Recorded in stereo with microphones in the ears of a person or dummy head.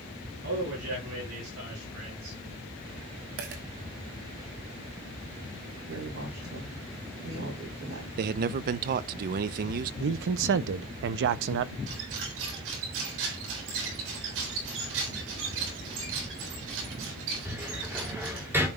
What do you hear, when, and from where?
0.4 s a man speaking: 85° right, 9 m
3.4 s a dropped coin: 55° right (ahead or behind), 1.3 m
5.9 s a woman speaking: 90° right, 7.5 m
8.2 s a man speaking: 55° right (ahead or behind), 0.5 m
10.0 s a man speaking: 60° right (ahead or behind), 0.5 m
11.9 s a squeak: 80° right, 3.5 m
17.4 s a cupboard door: 15° right (ahead or behind), 3 m